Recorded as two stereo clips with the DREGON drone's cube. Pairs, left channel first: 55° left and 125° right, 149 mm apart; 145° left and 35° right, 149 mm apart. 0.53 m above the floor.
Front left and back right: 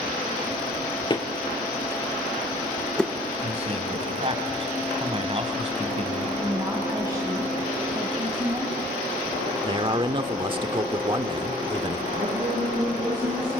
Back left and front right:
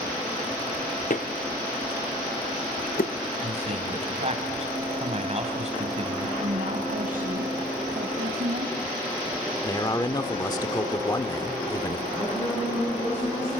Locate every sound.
1.1 s footsteps: 115° left, 2 m; by 3.1 s 145° left, 1.3 m
3.4 s a man speaking: 80° right, 3.5 m
6.4 s a woman speaking: 55° right, 3 m
9.6 s a man speaking: 160° right, 1.0 m
12.1 s a woman speaking: 160° right, 8.5 m